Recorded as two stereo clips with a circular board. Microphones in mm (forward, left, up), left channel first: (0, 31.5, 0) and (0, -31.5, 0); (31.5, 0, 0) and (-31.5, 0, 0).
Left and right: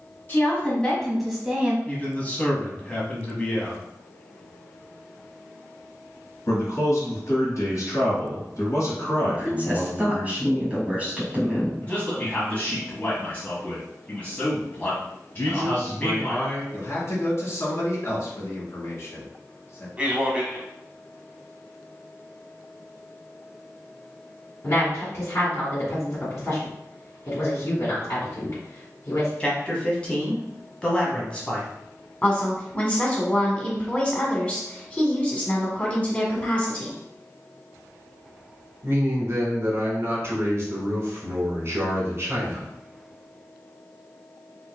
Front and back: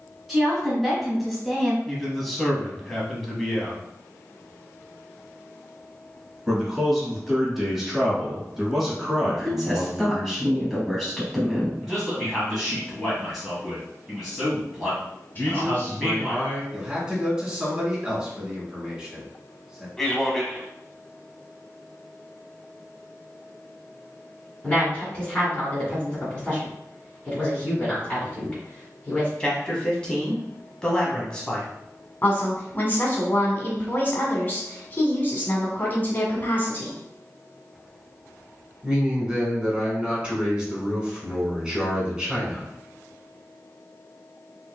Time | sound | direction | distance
0.3 | a woman speaking | 95° left | 1.1 m
1.9 | a man speaking | 80° left | 1.0 m
6.5 | a man speaking | 95° left | 2 m
9.3 | a woman speaking | 100° right | 1.4 m
11.8 | a man speaking | 95° left | 1.2 m
15.3 | a man speaking | 50° left | 1.8 m
16.7 | a man speaking | 110° left | 1.8 m
20.0 | a man speaking | 70° right | 1.0 m
24.6 | a woman speaking | 70° left | 1.7 m
29.4 | a man speaking | 50° left | 1.1 m
32.2 | a woman speaking | 35° left | 1.2 m
38.8 | a man speaking | 110° right | 1.5 m